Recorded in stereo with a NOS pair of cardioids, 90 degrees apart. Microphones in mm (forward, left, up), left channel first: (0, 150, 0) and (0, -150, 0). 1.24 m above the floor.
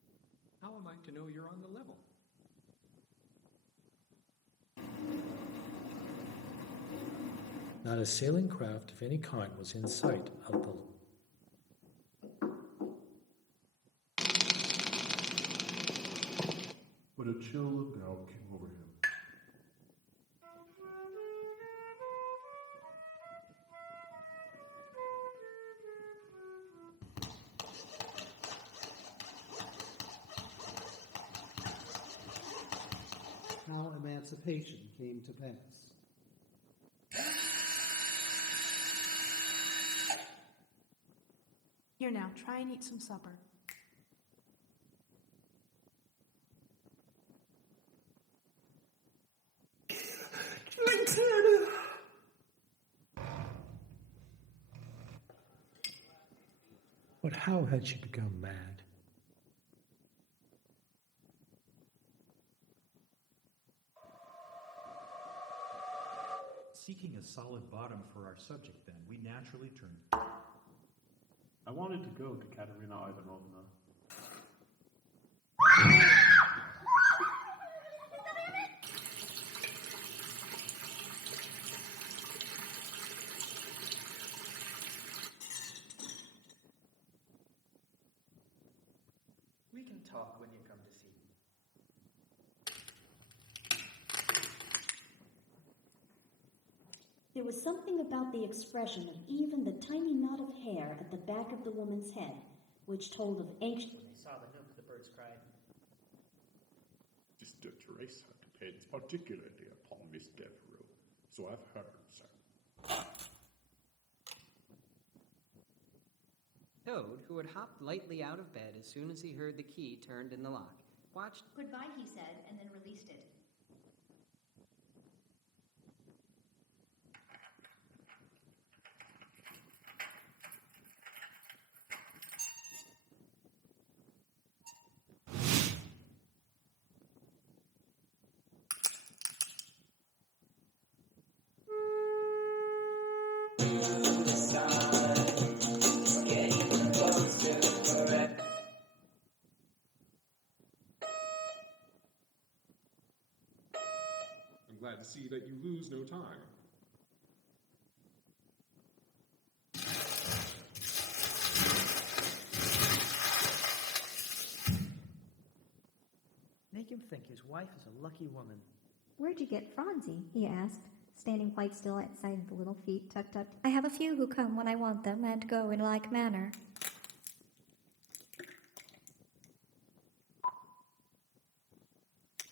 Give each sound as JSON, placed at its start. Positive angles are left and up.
{"t": 0.6, "sound": "a man speaking", "azimuth_deg": 40, "distance_m": 1.0}
{"t": 4.8, "sound": "dishes clattering", "azimuth_deg": 70, "distance_m": 2.0}
{"t": 7.8, "sound": "a man speaking", "azimuth_deg": 35, "distance_m": 0.7}
{"t": 9.8, "sound": "knocking", "azimuth_deg": 55, "distance_m": 1.2}
{"t": 14.2, "sound": "frying", "azimuth_deg": 5, "distance_m": 0.7}
{"t": 17.2, "sound": "a man speaking", "azimuth_deg": -60, "distance_m": 1.3}
{"t": 19.0, "sound": "tapping", "azimuth_deg": -30, "distance_m": 1.3}
{"t": 20.4, "sound": "a flute", "azimuth_deg": -60, "distance_m": 1.5}
{"t": 27.0, "sound": "a zipper", "azimuth_deg": 55, "distance_m": 1.9}
{"t": 33.7, "sound": "a man speaking", "azimuth_deg": 30, "distance_m": 0.7}
{"t": 37.1, "sound": "a drill", "azimuth_deg": -30, "distance_m": 2.0}
{"t": 42.0, "sound": "a woman speaking", "azimuth_deg": 65, "distance_m": 0.8}
{"t": 43.7, "sound": "a finger snap", "azimuth_deg": 70, "distance_m": 0.7}
{"t": 49.9, "sound": "a sneeze", "azimuth_deg": -35, "distance_m": 0.7}
{"t": 53.2, "sound": "a sliding door", "azimuth_deg": -65, "distance_m": 0.5}
{"t": 55.3, "sound": "a clink", "azimuth_deg": 45, "distance_m": 1.4}
{"t": 57.2, "sound": "a man speaking", "azimuth_deg": -35, "distance_m": 0.5}
{"t": 64.0, "sound": "a whoosh", "azimuth_deg": 0, "distance_m": 1.5}
{"t": 66.7, "sound": "a man speaking", "azimuth_deg": -65, "distance_m": 0.8}
{"t": 70.1, "sound": "a thud", "azimuth_deg": -20, "distance_m": 1.9}
{"t": 71.7, "sound": "a man speaking", "azimuth_deg": -10, "distance_m": 1.3}
{"t": 74.1, "sound": "cutlery clinking", "azimuth_deg": 55, "distance_m": 1.8}
{"t": 75.6, "sound": "a scream", "azimuth_deg": -5, "distance_m": 0.6}
{"t": 78.8, "sound": "a running tap", "azimuth_deg": -55, "distance_m": 0.8}
{"t": 85.4, "sound": "a rattle", "azimuth_deg": 65, "distance_m": 2.0}
{"t": 89.7, "sound": "a man speaking", "azimuth_deg": -40, "distance_m": 1.8}
{"t": 92.7, "sound": "a crack", "azimuth_deg": 15, "distance_m": 1.2}
{"t": 94.3, "sound": "crushing", "azimuth_deg": 5, "distance_m": 0.8}
{"t": 97.3, "sound": "a woman speaking", "azimuth_deg": 20, "distance_m": 1.2}
{"t": 104.0, "sound": "a man speaking", "azimuth_deg": -30, "distance_m": 2.0}
{"t": 107.4, "sound": "a man speaking", "azimuth_deg": -25, "distance_m": 1.0}
{"t": 112.8, "sound": "a squeak", "azimuth_deg": -20, "distance_m": 0.6}
{"t": 114.3, "sound": "a camera shutter", "azimuth_deg": -20, "distance_m": 0.8}
{"t": 116.9, "sound": "a man speaking", "azimuth_deg": -60, "distance_m": 0.6}
{"t": 121.5, "sound": "a woman speaking", "azimuth_deg": 70, "distance_m": 2.0}
{"t": 127.1, "sound": "keys jangling", "azimuth_deg": -30, "distance_m": 0.8}
{"t": 132.4, "sound": "a squeak", "azimuth_deg": -30, "distance_m": 2.0}
{"t": 135.3, "sound": "a whoosh", "azimuth_deg": -65, "distance_m": 0.6}
{"t": 138.7, "sound": "a crack", "azimuth_deg": -15, "distance_m": 0.9}
{"t": 141.7, "sound": "a flute", "azimuth_deg": -35, "distance_m": 1.5}
{"t": 143.6, "sound": "a guitar", "azimuth_deg": -20, "distance_m": 0.8}
{"t": 148.4, "sound": "a doorbell", "azimuth_deg": -30, "distance_m": 1.9}
{"t": 154.7, "sound": "a man speaking", "azimuth_deg": -40, "distance_m": 1.1}
{"t": 159.7, "sound": "crumpling", "azimuth_deg": 60, "distance_m": 1.6}
{"t": 166.7, "sound": "a man speaking", "azimuth_deg": 45, "distance_m": 0.7}
{"t": 169.2, "sound": "a woman speaking", "azimuth_deg": 70, "distance_m": 0.5}
{"t": 173.6, "sound": "a woman speaking", "azimuth_deg": -30, "distance_m": 0.5}
{"t": 176.5, "sound": "a crack", "azimuth_deg": 35, "distance_m": 0.9}